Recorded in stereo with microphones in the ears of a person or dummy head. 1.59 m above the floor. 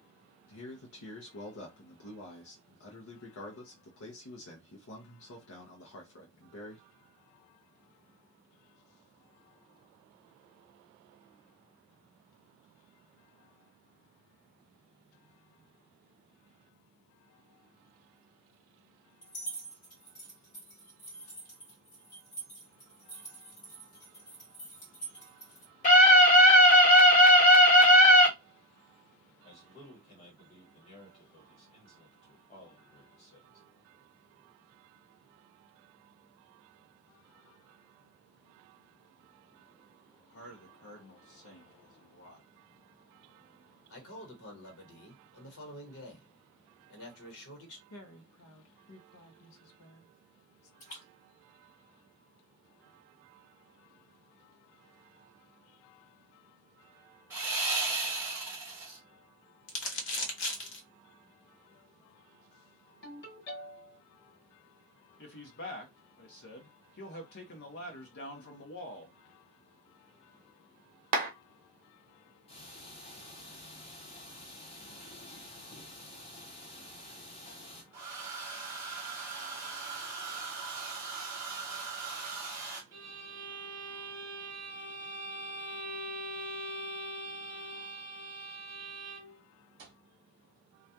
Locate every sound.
0.5 s a man speaking: 65° left (ahead or behind), 0.6 m
19.2 s keys jangling: 45° left (ahead or behind), 1.1 m
25.8 s a scream: 35° left (ahead or behind), 1.1 m
29.4 s a man speaking: 30° left (ahead or behind), 1.3 m
40.3 s a man speaking: 85° left, 0.7 m
43.9 s a man speaking: 80° left, 1.2 m
47.9 s a woman speaking: 75° left (ahead or behind), 0.7 m
50.8 s a splash: 45° left (ahead or behind), 1.7 m
57.3 s sawing: 10° right (ahead or behind), 0.6 m
59.7 s crumpling: 65° left (ahead or behind), 0.9 m
63.0 s a ringtone: 55° left (ahead or behind), 1.7 m
65.2 s a man speaking: 50° left (ahead or behind), 0.7 m
71.1 s a clap: 45° right (ahead or behind), 0.7 m
72.5 s ticking: 35° left (ahead or behind), 0.8 m
77.9 s a hair dryer: 20° right (ahead or behind), 1.0 m
82.9 s a violin: 15° right (ahead or behind), 1.0 m
89.8 s an alarm clock: 45° right (ahead or behind), 0.9 m